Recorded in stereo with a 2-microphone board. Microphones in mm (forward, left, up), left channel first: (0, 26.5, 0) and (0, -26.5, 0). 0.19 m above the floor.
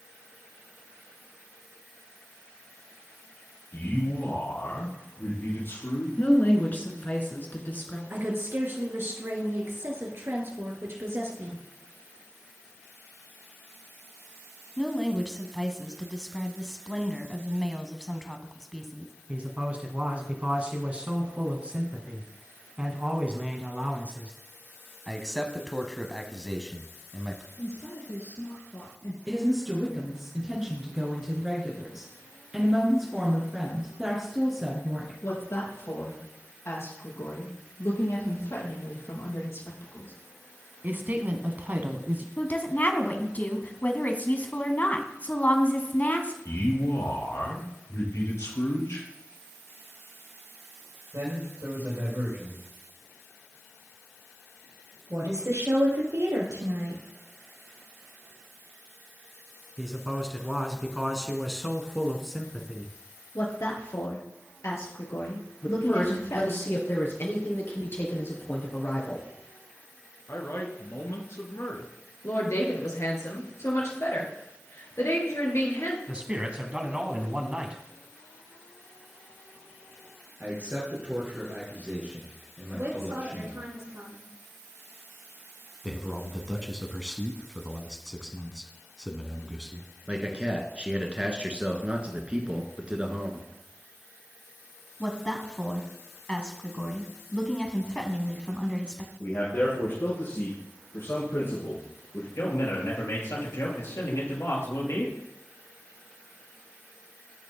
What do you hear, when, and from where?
3.7 s a man speaking: 75° left (ahead or behind), 5 m; by 6.1 s 60° left (ahead or behind), 5 m
6.2 s a woman speaking: 35° left (ahead or behind), 2 m
8.1 s a woman speaking: 50° right (ahead or behind), 3 m
14.8 s a woman speaking: centre (ahead or behind), 1.1 m
19.3 s a man speaking: 25° right (ahead or behind), 2 m
25.1 s a man speaking: 5° left (ahead or behind), 1.1 m
27.6 s a woman speaking: 60° left (ahead or behind), 6 m
29.3 s a woman speaking: 10° right (ahead or behind), 3 m
35.2 s a woman speaking: 70° left (ahead or behind), 5.5 m
40.8 s a woman speaking: 35° right (ahead or behind), 1.3 m
42.4 s a woman speaking: 35° left (ahead or behind), 1.3 m
46.5 s a man speaking: 65° left (ahead or behind), 3.5 m
51.1 s a man speaking: 70° right (ahead or behind), 6 m
55.1 s a woman speaking: 75° right (ahead or behind), 4.5 m
59.8 s a man speaking: centre (ahead or behind), 1.5 m
63.4 s a woman speaking: 65° left (ahead or behind), 3.5 m
65.6 s a man speaking: 45° left (ahead or behind), 4 m
70.3 s a man speaking: 60° left (ahead or behind), 2.5 m
72.2 s a woman speaking: 65° left (ahead or behind), 3.5 m
76.1 s a man speaking: 20° right (ahead or behind), 1.7 m
80.4 s a man speaking: 45° right (ahead or behind), 4 m
82.7 s a woman speaking: 75° right (ahead or behind), 5 m
85.8 s a man speaking: 5° right (ahead or behind), 1.4 m
90.1 s a man speaking: 25° right (ahead or behind), 2 m
95.0 s a woman speaking: 20° left (ahead or behind), 1.4 m
99.2 s a man speaking: 60° left (ahead or behind), 5.5 m
102.4 s a man speaking: 60° left (ahead or behind), 5 m